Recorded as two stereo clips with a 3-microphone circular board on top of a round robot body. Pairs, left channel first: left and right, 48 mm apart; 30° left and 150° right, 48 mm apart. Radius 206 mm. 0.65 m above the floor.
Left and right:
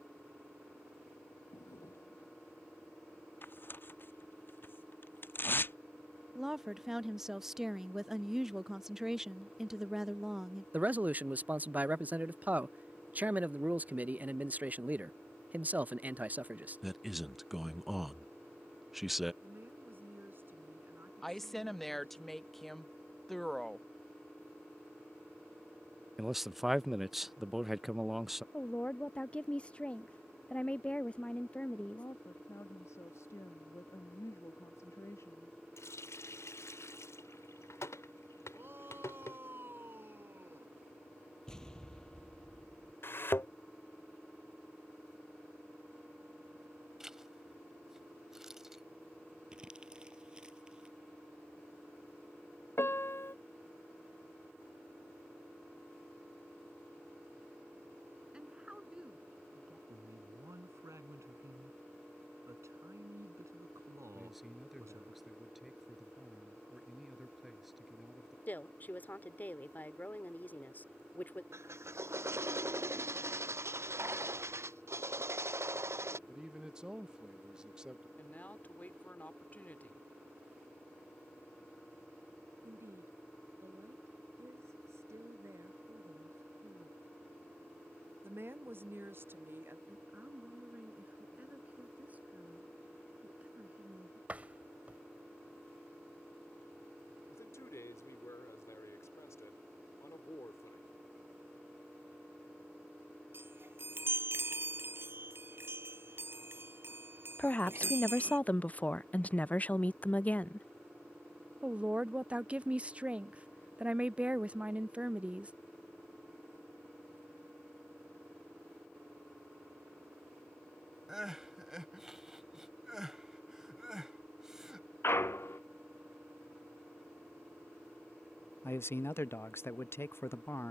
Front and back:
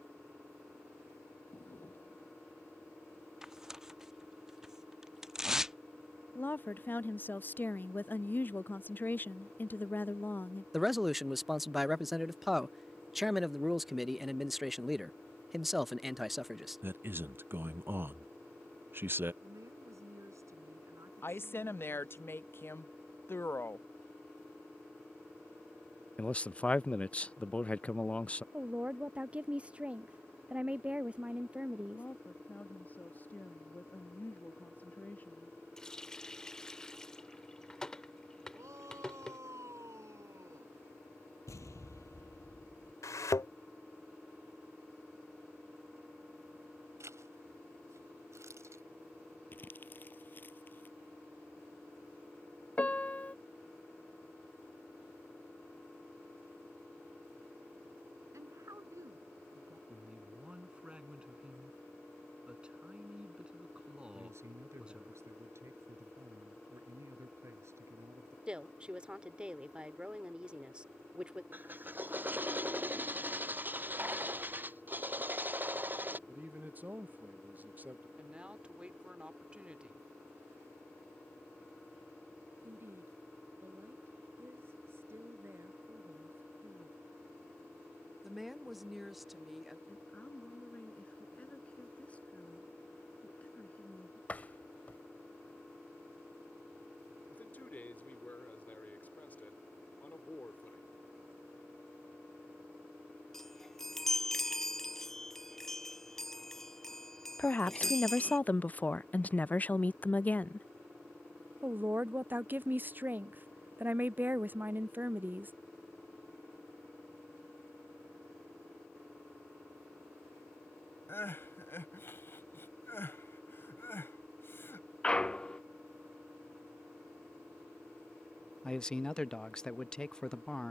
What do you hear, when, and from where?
1.5 s a drawer: 75° left
3.4 s tearing paper: 130° left
6.3 s a woman speaking: 15° right
10.7 s a man speaking: 70° right
16.8 s a man speaking: straight behind
19.4 s a woman speaking: 140° right
21.2 s a woman speaking: straight ahead
26.2 s a man speaking: 15° right
28.5 s a woman speaking: 150° left
31.9 s a woman speaking: 80° left
35.8 s a running tap: 105° left
38.5 s a shout: 135° right
41.5 s an explosion: 10° left
43.0 s a thud: 45° left
47.0 s a zipper: 175° right
49.5 s crumpling: 20° right
52.8 s a piano: 80° left
58.3 s a woman speaking: 165° right
59.9 s a man speaking: 80° right
64.1 s a man speaking: straight behind
68.5 s a woman speaking: 140° left
71.5 s a drill: 105° right
76.3 s a man speaking: 155° right
78.2 s a woman speaking: 140° left
82.6 s a woman speaking: 115° right
88.2 s a woman speaking: 65° right
89.9 s a woman speaking: 35° right
94.3 s a door slam: 30° right
97.3 s a man speaking: 85° left
103.3 s a chime: 55° right
107.4 s a woman speaking: 55° left
111.6 s a woman speaking: 140° right
121.1 s crying: 15° right
125.0 s a clunk: 95° left
128.6 s a man speaking: 100° left